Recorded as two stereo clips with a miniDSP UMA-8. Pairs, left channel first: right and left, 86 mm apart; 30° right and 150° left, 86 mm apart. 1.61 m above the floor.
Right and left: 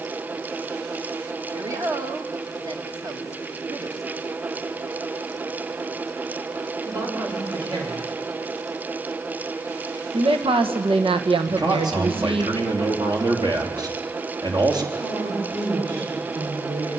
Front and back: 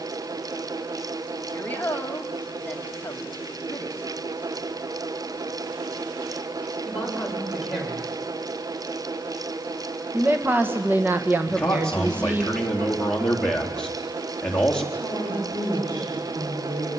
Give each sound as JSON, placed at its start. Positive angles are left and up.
{"t": 1.5, "sound": "a woman speaking", "azimuth_deg": 40, "distance_m": 2.5}
{"t": 6.8, "sound": "a man speaking", "azimuth_deg": 60, "distance_m": 6.5}
{"t": 10.1, "sound": "a woman speaking", "azimuth_deg": 85, "distance_m": 1.4}
{"t": 11.5, "sound": "a man speaking", "azimuth_deg": 50, "distance_m": 3.5}
{"t": 14.9, "sound": "a woman speaking", "azimuth_deg": 120, "distance_m": 7.0}